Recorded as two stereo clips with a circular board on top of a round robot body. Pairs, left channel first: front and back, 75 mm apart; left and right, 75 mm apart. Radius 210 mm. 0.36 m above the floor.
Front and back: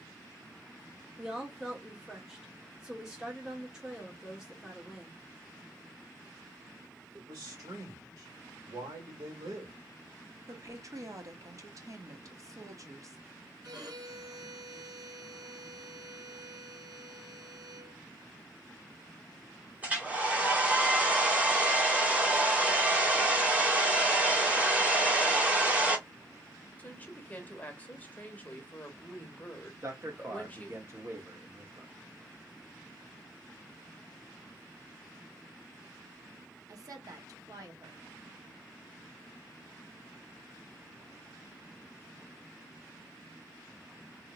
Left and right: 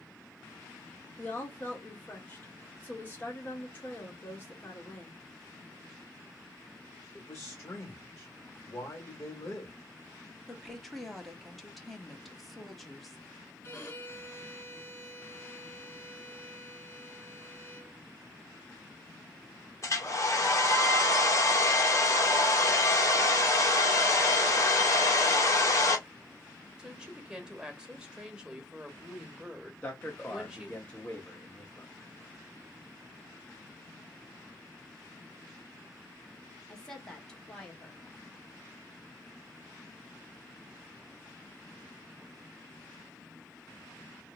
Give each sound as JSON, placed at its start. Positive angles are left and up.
{"t": 1.2, "sound": "a woman speaking", "azimuth_deg": 105, "distance_m": 1.4}
{"t": 7.1, "sound": "a man speaking", "azimuth_deg": 145, "distance_m": 1.9}
{"t": 10.5, "sound": "a woman speaking", "azimuth_deg": 180, "distance_m": 1.3}
{"t": 13.6, "sound": "a violin", "azimuth_deg": 150, "distance_m": 2.0}
{"t": 19.8, "sound": "a hair dryer", "azimuth_deg": 115, "distance_m": 1.8}
{"t": 26.8, "sound": "a woman speaking", "azimuth_deg": -30, "distance_m": 1.4}
{"t": 29.8, "sound": "a man speaking", "azimuth_deg": 155, "distance_m": 1.4}
{"t": 36.7, "sound": "a woman speaking", "azimuth_deg": 170, "distance_m": 1.8}